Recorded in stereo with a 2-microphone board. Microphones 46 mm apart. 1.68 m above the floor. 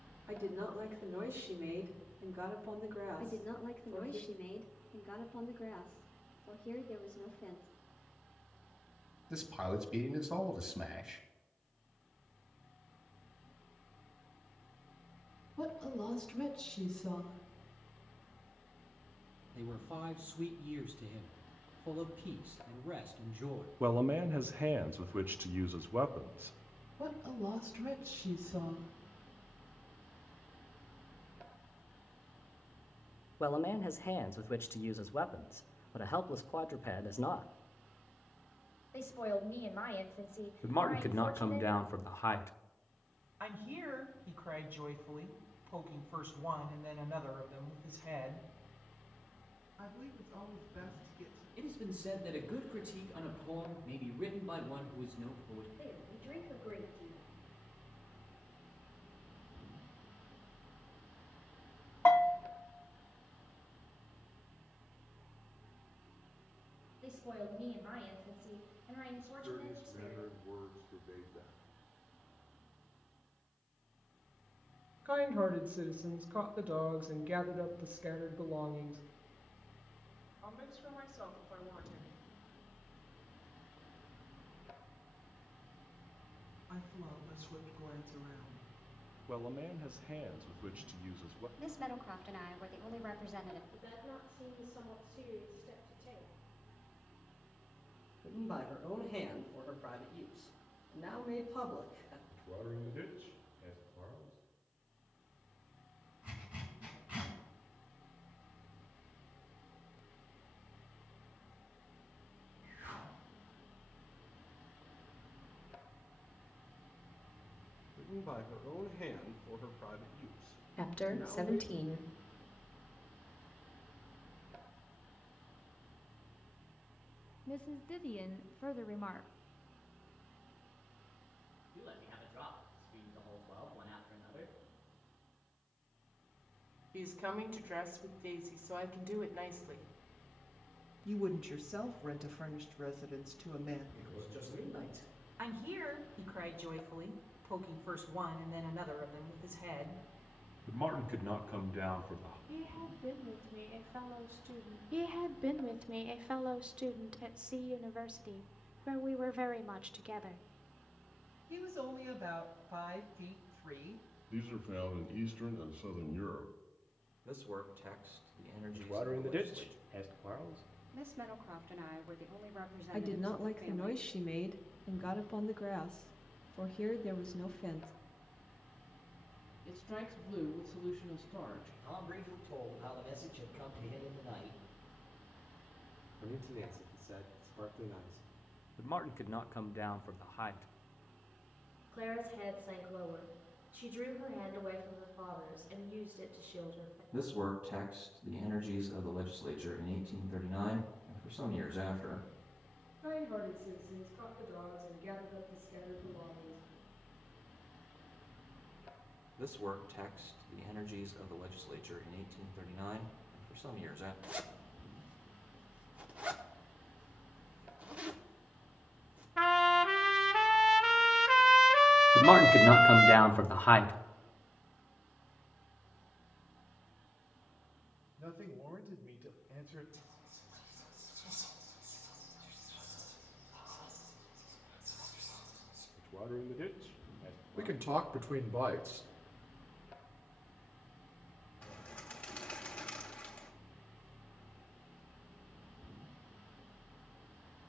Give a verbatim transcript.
I did not like the noise she made, and got upon the grass. I did not like the noise she made, and got upon the grass, for here there was no fence. This pilot's beating us all to smash. What a lost wretch she saw. They were five sweet years to him, full of peace and rest and joy. Well, a man has hands with which to use his weapons. What a lost wretch she saw. Well, a man has hands with which to use his weapons, but a helpless quadruped has not. They spoiled me in my infancy. But Martin could not come down from the height. I'm here, he cried joyfully, poking first one and then another of them with his head. I believe it's always best to get to... It has been said that a good critique on a poem may be written by one who is no poet. There, we drink a great deal. They spoiled me in my infancy, and I am fortunate to spare. Manner and words forbade that. Kind-hearted citizens caught the dogs and gathered up the scattered belongings. I'll mix for myself if I want any. I flung a swift glance around. Well, a man has hands with which to use his weapons. Miss Meadowcroft and I were the only representatives. Would that not seem a somewhat serious step to take? Written by her own hand for her private use, and now made public. Water in the ditch, asked Charles. Written by her own hand for her private use. Chapter seventeen. Missus Vivian further remarked. You let me have a drop, screamed the whole twelve, one after another. He's coming to dress with Daisy, so I can do it nicely. You wouldn't yourself rent a furnished residence to a man. It was just midnight. I'm here, he cried joyfully, poking first one and then another of them with his head. But Martin could not come down from the... He had been with me, a fellow student. He had been with me, a fellow student at C University, where we were very much together. He was only about five feet three. These are found in Eastern and Southern Europe. This work text the energies... Water in the ditch, asked Quarles. Miss Meadowcroft and I were the only representatives. I did not like the noise she made, and got upon the grass, for here there was no fence. It strikes blue with solution of starch. Tom briefly told how the message had come to him in the night. Bring it to Nancy, he said, sparkling eyes. But Martin could not come down from the height. Clara's head sank lower. She drew her hand away from her father's and used it to shield her face. This work text the energies of the legislature in eighteen thirty-nine and for some years after. Kind-hearted citizens caught the dogs and gathered up the scattered belongings. This work text the energies of the legislature in eighteen thirty-nine and for some years after. But Martin could not come down from the height. Nothing warranted me to answer. Much water in the ditch? We can talk between bites.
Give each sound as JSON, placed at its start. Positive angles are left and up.
{"t": 0.3, "sound": "a woman speaking", "side_deg": -80, "distance_m": 3.0}
{"t": 3.2, "sound": "a woman speaking", "side_deg": 40, "distance_m": 0.8}
{"t": 9.3, "sound": "a man speaking", "side_deg": -15, "distance_m": 1.6}
{"t": 15.6, "sound": "a woman speaking", "side_deg": 15, "distance_m": 3.5}
{"t": 19.5, "sound": "a man speaking", "side_deg": -40, "distance_m": 1.7}
{"t": 23.8, "sound": "a man speaking", "side_deg": -50, "distance_m": 0.6}
{"t": 27.0, "sound": "a woman speaking", "side_deg": -90, "distance_m": 2.0}
{"t": 33.4, "sound": "a man speaking", "side_deg": 65, "distance_m": 0.5}
{"t": 38.9, "sound": "a woman speaking", "side_deg": 65, "distance_m": 1.0}
{"t": 40.6, "sound": "a man speaking", "side_deg": 85, "distance_m": 0.6}
{"t": 43.4, "sound": "a woman speaking", "side_deg": -50, "distance_m": 2.0}
{"t": 49.8, "sound": "a woman speaking", "side_deg": -60, "distance_m": 2.5}
{"t": 51.6, "sound": "a man speaking", "side_deg": -30, "distance_m": 4.5}
{"t": 55.8, "sound": "a woman speaking", "side_deg": -45, "distance_m": 6.0}
{"t": 62.0, "sound": "a bell", "side_deg": 55, "distance_m": 1.0}
{"t": 67.0, "sound": "a woman speaking", "side_deg": -20, "distance_m": 4.5}
{"t": 69.2, "sound": "a man speaking", "side_deg": -90, "distance_m": 3.5}
{"t": 75.0, "sound": "a woman speaking", "side_deg": -35, "distance_m": 1.1}
{"t": 80.4, "sound": "a woman speaking", "side_deg": -15, "distance_m": 3.0}
{"t": 86.7, "sound": "a woman speaking", "side_deg": -60, "distance_m": 4.0}
{"t": 89.3, "sound": "a man speaking", "side_deg": -30, "distance_m": 0.6}
{"t": 91.6, "sound": "a woman speaking", "side_deg": -15, "distance_m": 1.3}
{"t": 93.7, "sound": "a woman speaking", "side_deg": -45, "distance_m": 5.5}
{"t": 98.2, "sound": "a man speaking", "side_deg": 0, "distance_m": 1.9}
{"t": 102.3, "sound": "a man speaking", "side_deg": -50, "distance_m": 3.0}
{"t": 106.2, "sound": "a zipper", "side_deg": -30, "distance_m": 4.5}
{"t": 112.6, "sound": "a whoosh", "side_deg": -55, "distance_m": 5.5}
{"t": 118.0, "sound": "a man speaking", "side_deg": 30, "distance_m": 0.6}
{"t": 120.8, "sound": "a woman speaking", "side_deg": 30, "distance_m": 0.8}
{"t": 127.5, "sound": "a woman speaking", "side_deg": 30, "distance_m": 0.5}
{"t": 131.7, "sound": "a man speaking", "side_deg": -75, "distance_m": 3.0}
{"t": 136.9, "sound": "a woman speaking", "side_deg": -45, "distance_m": 1.6}
{"t": 141.1, "sound": "a woman speaking", "side_deg": -15, "distance_m": 1.1}
{"t": 143.9, "sound": "a man speaking", "side_deg": -85, "distance_m": 4.0}
{"t": 145.4, "sound": "a woman speaking", "side_deg": -55, "distance_m": 1.5}
{"t": 150.7, "sound": "a man speaking", "side_deg": -40, "distance_m": 1.9}
{"t": 152.5, "sound": "a woman speaking", "side_deg": -80, "distance_m": 2.5}
{"t": 154.9, "sound": "a woman speaking", "side_deg": -25, "distance_m": 0.6}
{"t": 161.5, "sound": "a woman speaking", "side_deg": -85, "distance_m": 2.0}
{"t": 164.3, "sound": "a man speaking", "side_deg": -30, "distance_m": 1.6}
{"t": 167.2, "sound": "a man speaking", "side_deg": -50, "distance_m": 1.4}
{"t": 168.7, "sound": "a man speaking", "side_deg": -35, "distance_m": 0.8}
{"t": 170.9, "sound": "a woman speaking", "side_deg": -60, "distance_m": 1.0}
{"t": 172.9, "sound": "a woman speaking", "side_deg": 20, "distance_m": 0.6}
{"t": 179.7, "sound": "a woman speaking", "side_deg": 20, "distance_m": 3.5}
{"t": 181.8, "sound": "a man speaking", "side_deg": -50, "distance_m": 4.5}
{"t": 186.2, "sound": "a man speaking", "side_deg": -90, "distance_m": 3.0}
{"t": 188.8, "sound": "a man speaking", "side_deg": 75, "distance_m": 0.5}
{"t": 191.9, "sound": "a woman speaking", "side_deg": -45, "distance_m": 3.5}
{"t": 197.1, "sound": "a man speaking", "side_deg": -35, "distance_m": 2.5}
{"t": 203.0, "sound": "a woman speaking", "side_deg": -65, "distance_m": 5.5}
{"t": 209.4, "sound": "a man speaking", "side_deg": -60, "distance_m": 1.1}
{"t": 214.2, "sound": "a zipper", "side_deg": -35, "distance_m": 0.8}
{"t": 219.4, "sound": "a trumpet", "side_deg": -5, "distance_m": 0.5}
{"t": 222.2, "sound": "a man speaking", "side_deg": 45, "distance_m": 0.8}
{"t": 228.2, "sound": "a man speaking", "side_deg": -45, "distance_m": 1.9}
{"t": 229.9, "sound": "whispering", "side_deg": -75, "distance_m": 3.5}
{"t": 236.0, "sound": "a man speaking", "side_deg": 20, "distance_m": 0.6}
{"t": 237.6, "sound": "a man speaking", "side_deg": -65, "distance_m": 1.0}
{"t": 241.6, "sound": "a bird", "side_deg": 30, "distance_m": 1.2}